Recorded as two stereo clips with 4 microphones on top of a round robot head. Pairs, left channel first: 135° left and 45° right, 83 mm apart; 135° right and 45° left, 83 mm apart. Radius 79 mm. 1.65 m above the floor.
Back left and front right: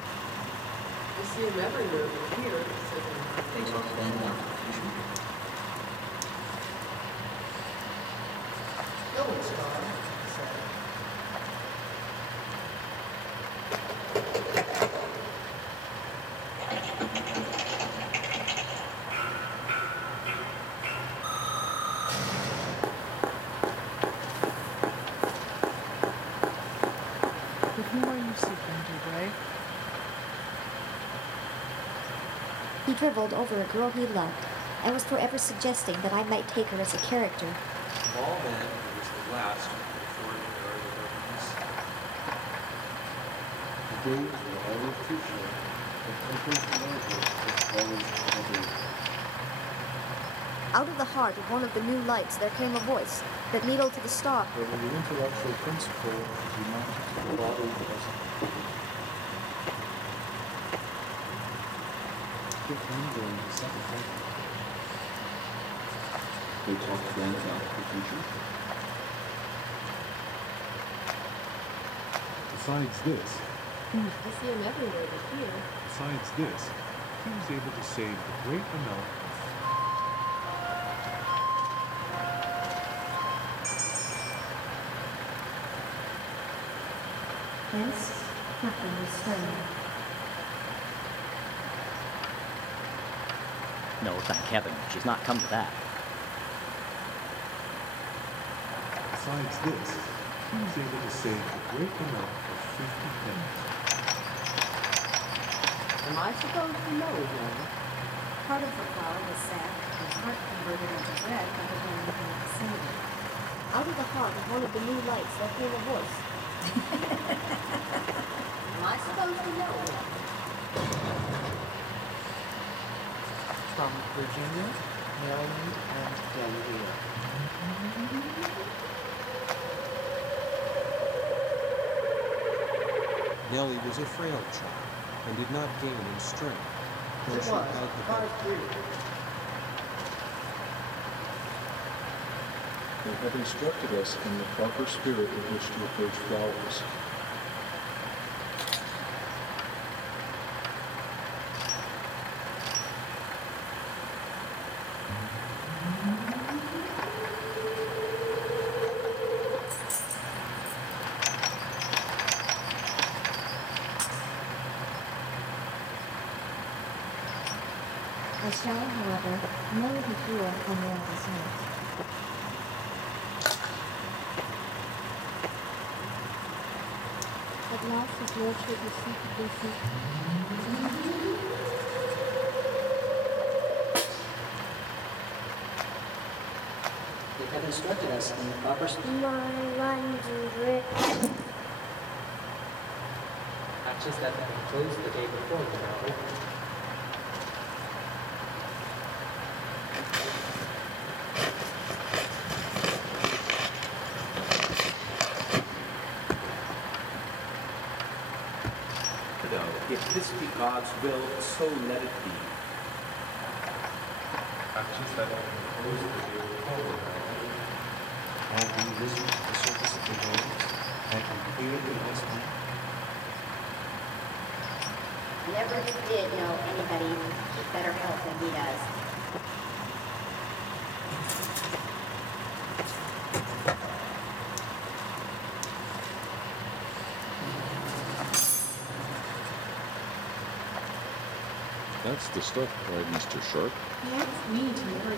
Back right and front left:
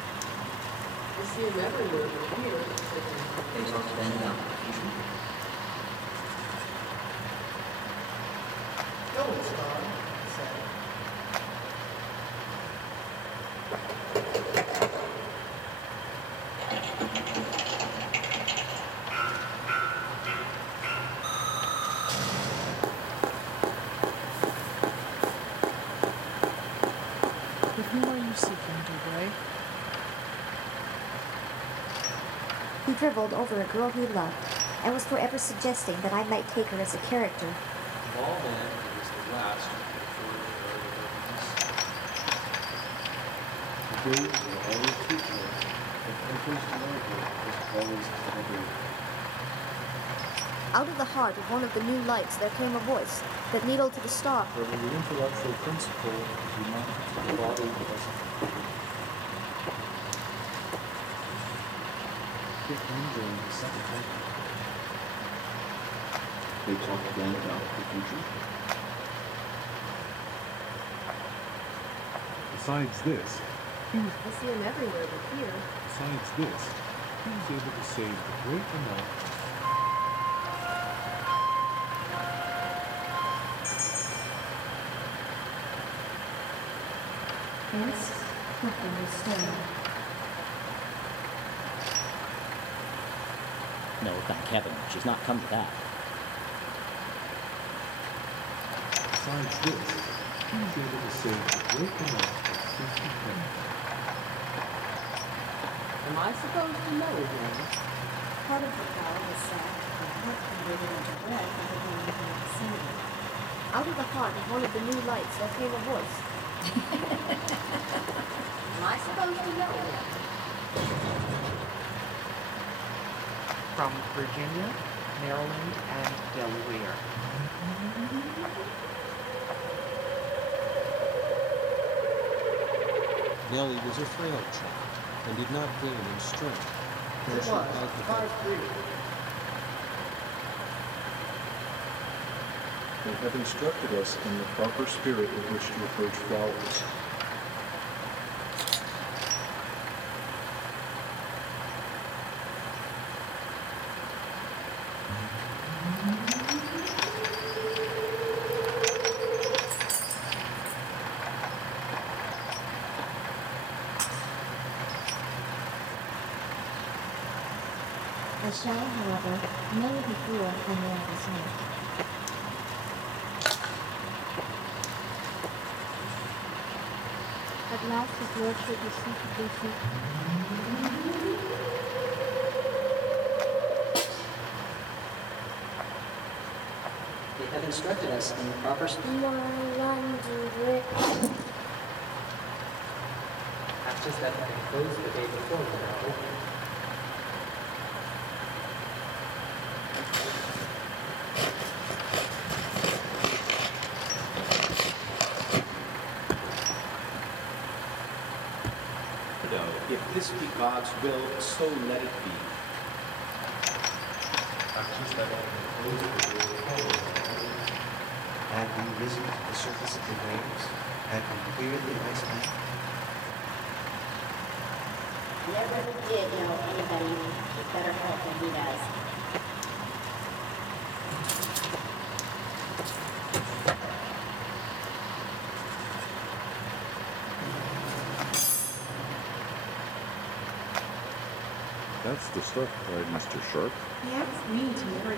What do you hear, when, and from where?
1.1 s a woman speaking: 85° right, 4.5 m; by 3.4 s 105° right, 7.5 m
3.5 s a man speaking: 35° right, 10 m
9.1 s a man speaking: 70° right, 7.5 m
13.7 s typing on a keyboard: straight ahead, 5.5 m
16.6 s typing on a keyboard: 15° left, 5 m
19.1 s hammering: 55° right, 5.5 m
21.2 s an explosion: 15° left, 9 m
22.8 s dripping: 25° left, 0.7 m
27.8 s a woman speaking: 60° left, 0.6 m
32.9 s a woman speaking: 75° right, 0.7 m
38.0 s a man speaking: 105° right, 5.5 m
43.9 s a man speaking: 15° left, 2.5 m
50.7 s a woman speaking: straight behind, 0.8 m
54.5 s a man speaking: 10° right, 2 m
57.2 s a thud: 105° left, 3 m
62.7 s a man speaking: 165° right, 1.4 m
66.7 s a man speaking: 65° right, 3 m
72.5 s a man speaking: 150° left, 0.7 m
74.2 s a woman speaking: 165° left, 2 m
75.8 s a man speaking: 125° right, 0.8 m
79.6 s a flute: 35° right, 3 m
83.6 s a bell: 135° right, 4 m
87.7 s a woman speaking: 100° right, 3.5 m
94.0 s a man speaking: 145° right, 0.5 m
99.1 s a man speaking: 95° right, 2.0 m
106.0 s a woman speaking: 60° left, 1.2 m
108.5 s a woman speaking: 110° right, 3 m
113.7 s a woman speaking: 160° left, 0.7 m
116.6 s a giggle: 165° right, 3.5 m
118.7 s a woman speaking: 15° right, 6 m
120.7 s a sliding door: 45° left, 2.5 m
123.8 s a woman speaking: 120° left, 1.8 m
127.2 s a whoosh: 40° left, 0.7 m
133.4 s a man speaking: 175° right, 1.0 m
137.2 s a man speaking: straight ahead, 3.5 m
143.0 s a man speaking: 105° left, 3 m
148.5 s a camera shutter: 60° left, 1.3 m
155.1 s a whoosh: 110° left, 3.5 m
159.7 s keys jangling: 45° left, 4 m
164.0 s breaking glass: 10° right, 5 m
168.4 s a woman speaking: 15° left, 1.5 m
173.4 s crushing: 150° left, 1.1 m
177.7 s a woman speaking: 145° left, 2.5 m
179.8 s a whoosh: 45° right, 6 m
183.9 s a snare drum: 115° right, 2.5 m
187.4 s a man speaking: 35° right, 5.5 m
189.0 s singing: 150° right, 1.5 m
190.9 s a zipper: 135° right, 1.1 m
193.8 s a man speaking: 75° right, 6 m
199.9 s scissors: 120° right, 1.6 m
204.7 s a thud: 50° left, 4 m
209.4 s a man speaking: 20° left, 3.5 m
214.8 s a man speaking: 110° right, 9.5 m
218.5 s a man speaking: 45° right, 6 m
225.4 s a woman speaking: 120° right, 4.5 m
231.1 s a drawer: 65° left, 3 m
237.4 s cutlery clinking: 100° right, 8.5 m
242.0 s a man speaking: 70° right, 0.5 m
244.0 s a woman speaking: 70° right, 4 m